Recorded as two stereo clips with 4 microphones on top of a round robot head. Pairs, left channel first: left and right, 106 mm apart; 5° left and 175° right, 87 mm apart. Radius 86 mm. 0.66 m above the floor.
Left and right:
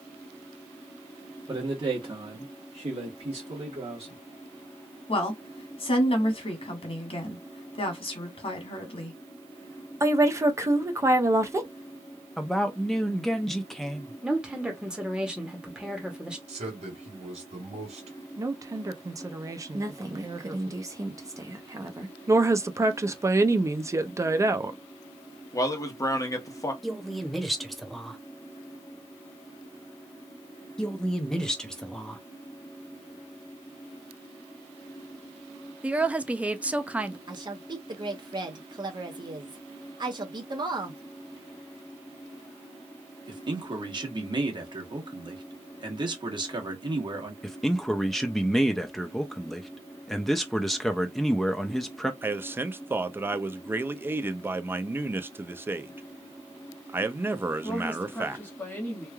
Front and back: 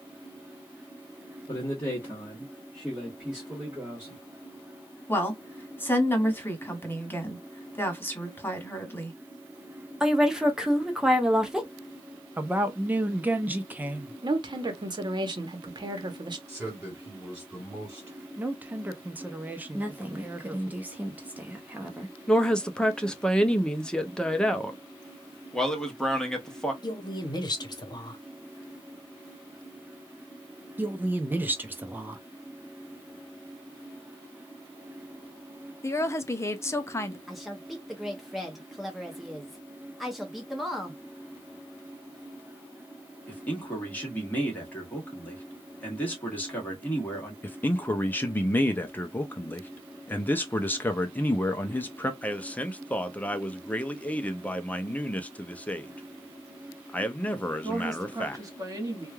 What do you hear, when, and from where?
1.5 s a man speaking: 40° right, 1.2 m; by 4.2 s 115° right, 1.4 m
5.1 s a woman speaking: 70° left, 1.5 m
10.0 s a woman speaking: 100° right, 0.8 m
12.4 s a woman speaking: 175° left, 0.6 m
14.2 s a woman speaking: 170° right, 0.9 m
16.5 s a man speaking: 105° right, 1.6 m
18.4 s a woman speaking: 120° right, 0.6 m
19.7 s a woman speaking: 115° right, 0.7 m
22.3 s a woman speaking: 65° right, 0.6 m
25.5 s a man speaking: 80° left, 1.0 m
26.8 s a woman speaking: straight ahead, 1.0 m
30.8 s a woman speaking: 165° left, 0.6 m
35.8 s a woman speaking: 20° right, 0.6 m
37.3 s a woman speaking: 85° right, 0.7 m
43.3 s a man speaking: 60° right, 1.3 m
47.4 s a man speaking: 5° left, 0.5 m
52.2 s a man speaking: 45° right, 0.5 m
57.6 s a woman speaking: 160° left, 1.4 m